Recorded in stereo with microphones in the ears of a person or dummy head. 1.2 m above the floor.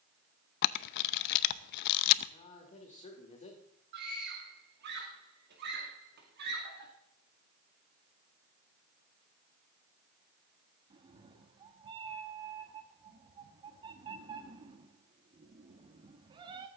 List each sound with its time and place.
0.6 s a camera shutter: 60° left (ahead or behind), 0.6 m
2.3 s a man speaking: 35° left (ahead or behind), 3 m
3.9 s a scream: 60° right (ahead or behind), 2 m
10.9 s a cat meowing: 25° right (ahead or behind), 0.9 m